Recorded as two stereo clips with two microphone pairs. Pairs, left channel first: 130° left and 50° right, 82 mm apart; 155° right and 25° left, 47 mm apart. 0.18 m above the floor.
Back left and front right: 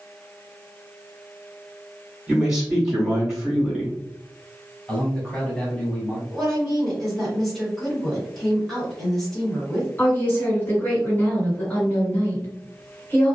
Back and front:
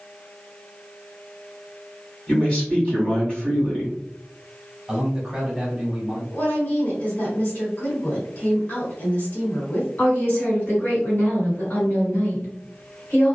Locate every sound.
2.3 s a man speaking: 125° right, 2.0 m
4.9 s a man speaking: 80° left, 1.2 m
6.3 s a woman speaking: 140° right, 1.6 m
10.0 s a woman speaking: 165° right, 1.9 m